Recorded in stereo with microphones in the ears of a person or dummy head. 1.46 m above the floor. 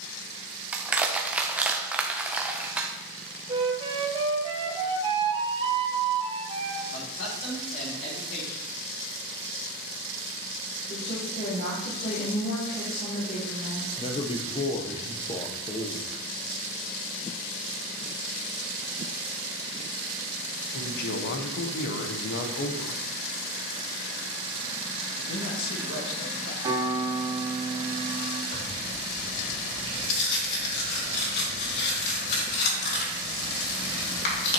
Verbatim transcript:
On customs and education. We took care not to play any more tricks on the baby man. Never before had he fought boldly. The geological era is not over. Do not see website.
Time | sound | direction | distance
0.7 | crushing | 10° right (ahead or behind) | 0.5 m
3.5 | a flute | 25° right (ahead or behind) | 1.1 m
6.9 | a man speaking | 75° left (ahead or behind) | 3.5 m
10.9 | a woman speaking | 50° left (ahead or behind) | 3.5 m
14.0 | a man speaking | 25° left (ahead or behind) | 0.8 m
20.7 | a man speaking | 55° left (ahead or behind) | 0.9 m
25.2 | a man speaking | 70° left (ahead or behind) | 1.8 m
26.6 | a piano | 30° right (ahead or behind) | 3 m
28.5 | tearing paper | 60° left (ahead or behind) | 2.5 m